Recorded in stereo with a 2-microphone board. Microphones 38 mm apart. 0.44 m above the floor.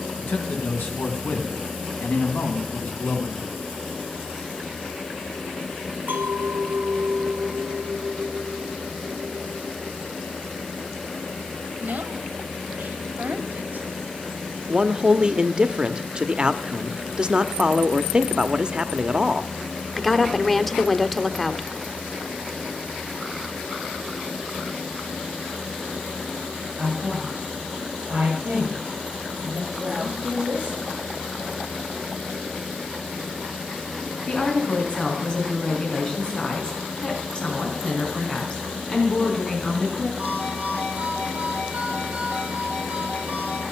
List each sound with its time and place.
0.2 s a man speaking: 70° left (ahead or behind), 3.5 m; by 3.5 s 65° left (ahead or behind), 4.5 m
6.1 s a clink: 65° right (ahead or behind), 2.5 m
11.8 s a woman speaking: 55° right (ahead or behind), 1.8 m
14.7 s a man speaking: 30° right (ahead or behind), 0.9 m
20.0 s a woman speaking: 5° left (ahead or behind), 1.1 m
26.8 s a woman speaking: 55° right (ahead or behind), 7.5 m
29.7 s a woman speaking: 35° right (ahead or behind), 6.5 m
34.3 s a woman speaking: 25° left (ahead or behind), 5 m
40.2 s a ringtone: 30° right (ahead or behind), 7.5 m